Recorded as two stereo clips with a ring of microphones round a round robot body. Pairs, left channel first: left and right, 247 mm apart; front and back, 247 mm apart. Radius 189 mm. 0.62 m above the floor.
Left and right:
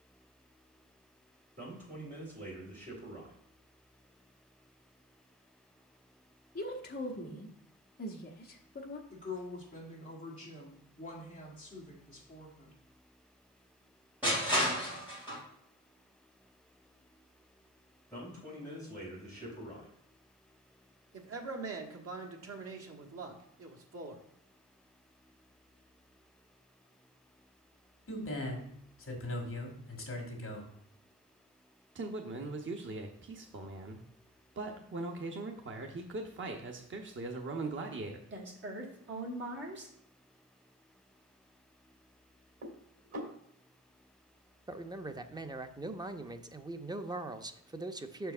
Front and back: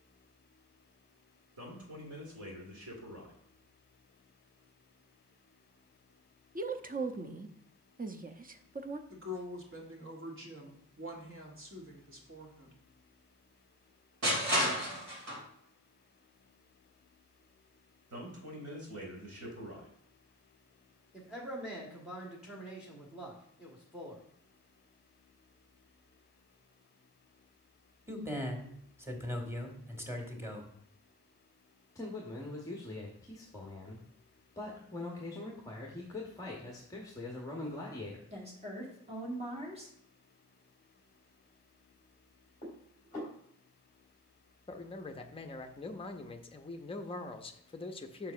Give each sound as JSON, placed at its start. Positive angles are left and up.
{"t": 1.6, "sound": "a man speaking", "azimuth_deg": -155, "distance_m": 2.0}
{"t": 6.5, "sound": "a woman speaking", "azimuth_deg": 130, "distance_m": 0.9}
{"t": 9.1, "sound": "a woman speaking", "azimuth_deg": 160, "distance_m": 2.0}
{"t": 14.2, "sound": "crushing", "azimuth_deg": -175, "distance_m": 3.0}
{"t": 18.1, "sound": "a man speaking", "azimuth_deg": 170, "distance_m": 4.0}
{"t": 21.1, "sound": "a man speaking", "azimuth_deg": -95, "distance_m": 1.3}
{"t": 28.1, "sound": "a man speaking", "azimuth_deg": 100, "distance_m": 1.9}
{"t": 31.9, "sound": "a man speaking", "azimuth_deg": -75, "distance_m": 0.8}
{"t": 38.3, "sound": "a woman speaking", "azimuth_deg": -120, "distance_m": 1.7}
{"t": 42.6, "sound": "dishes clattering", "azimuth_deg": -80, "distance_m": 2.0}
{"t": 44.7, "sound": "a man speaking", "azimuth_deg": -35, "distance_m": 0.6}